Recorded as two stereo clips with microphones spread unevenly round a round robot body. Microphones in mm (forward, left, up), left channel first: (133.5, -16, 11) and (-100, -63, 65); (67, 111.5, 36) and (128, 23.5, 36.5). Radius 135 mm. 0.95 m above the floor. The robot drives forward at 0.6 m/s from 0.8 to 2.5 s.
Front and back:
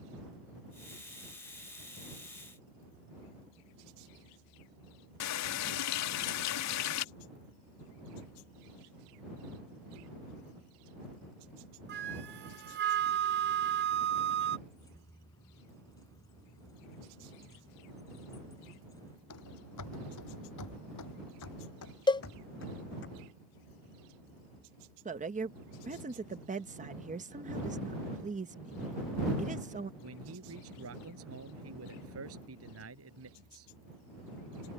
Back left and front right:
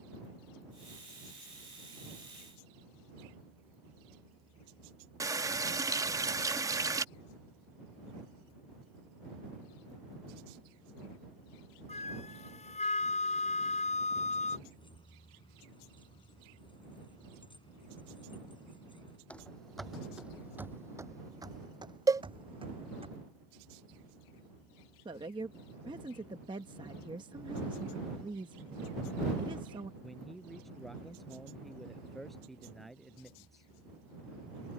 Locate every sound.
5.2 s a running tap: 5° left
11.9 s a flute: 140° left
14.7 s keys jangling: 90° left
19.3 s running footsteps: 45° left; by 23.1 s 30° right
22.1 s a cowbell: 20° right
25.1 s a woman speaking: 105° right
30.0 s a man speaking: 145° right